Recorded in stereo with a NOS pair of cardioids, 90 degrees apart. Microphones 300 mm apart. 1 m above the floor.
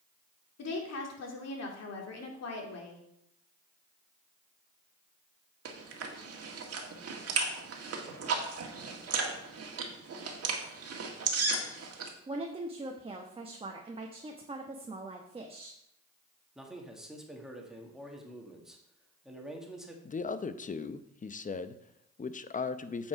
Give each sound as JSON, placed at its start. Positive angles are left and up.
{"t": 0.6, "sound": "a woman speaking", "azimuth_deg": 60, "distance_m": 2.5}
{"t": 5.7, "sound": "chewing", "azimuth_deg": -55, "distance_m": 1.8}
{"t": 12.3, "sound": "a woman speaking", "azimuth_deg": -20, "distance_m": 1.1}
{"t": 16.6, "sound": "a man speaking", "azimuth_deg": 0, "distance_m": 2.0}
{"t": 20.1, "sound": "a man speaking", "azimuth_deg": 25, "distance_m": 0.7}